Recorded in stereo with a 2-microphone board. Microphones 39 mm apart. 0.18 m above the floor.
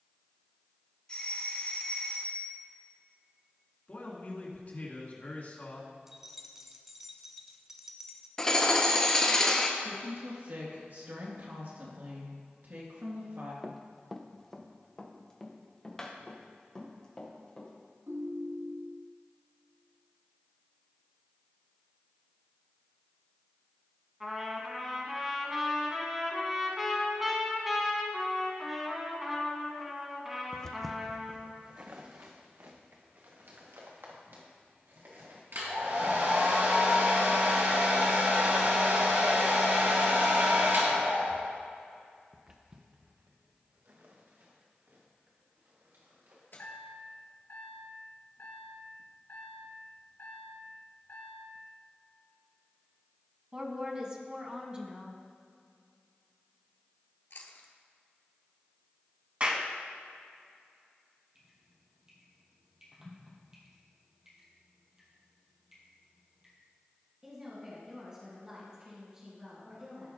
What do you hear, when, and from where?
1.1 s a doorbell: 25° left (ahead or behind), 2.5 m
3.9 s a man speaking: 45° left (ahead or behind), 1.9 m
6.1 s keys jangling: 10° right (ahead or behind), 0.9 m
8.4 s hammering: 15° left (ahead or behind), 1.1 m
9.8 s a woman speaking: 55° right (ahead or behind), 2.5 m
13.6 s running footsteps: centre (ahead or behind), 0.6 m; by 17.7 s 15° left (ahead or behind), 3 m
18.1 s a ringtone: 70° right (ahead or behind), 2.5 m
24.2 s a trumpet: 10° right (ahead or behind), 1.6 m
30.5 s footsteps: 20° left (ahead or behind), 0.7 m; by 35.4 s 80° right, 3.5 m
35.5 s a hair dryer: 65° right (ahead or behind), 3 m
42.3 s footsteps: 15° right (ahead or behind), 0.8 m; by 46.4 s 65° right (ahead or behind), 5 m
46.5 s a chime: 55° left (ahead or behind), 1.6 m
53.5 s a woman speaking: 25° right (ahead or behind), 1.2 m
57.3 s chewing: 65° left (ahead or behind), 1.1 m
59.4 s a clap: 30° right (ahead or behind), 1.0 m
61.4 s dripping: 20° right (ahead or behind), 2 m
67.2 s a woman speaking: 20° right (ahead or behind), 3 m